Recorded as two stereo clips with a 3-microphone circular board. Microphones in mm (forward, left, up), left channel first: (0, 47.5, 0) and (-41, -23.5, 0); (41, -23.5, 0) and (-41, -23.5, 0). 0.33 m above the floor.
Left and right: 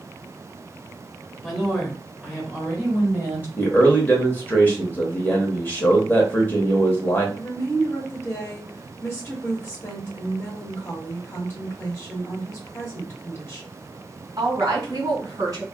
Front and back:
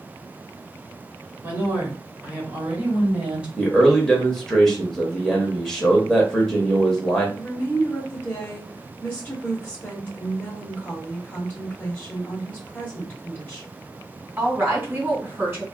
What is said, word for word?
My lord, I have already one man. The early demonstrations of the enemy showed that Virginia was lying. The remainder of the day, Mister Booth spent in melancholy contemplation on his present condition. All right, we won't hurt her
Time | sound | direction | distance
1.4 | a woman speaking | 140° left | 1.6 m
3.6 | a man speaking | 80° left | 0.9 m
7.4 | a woman speaking | 40° left | 0.9 m
14.4 | a woman speaking | 120° right | 1.8 m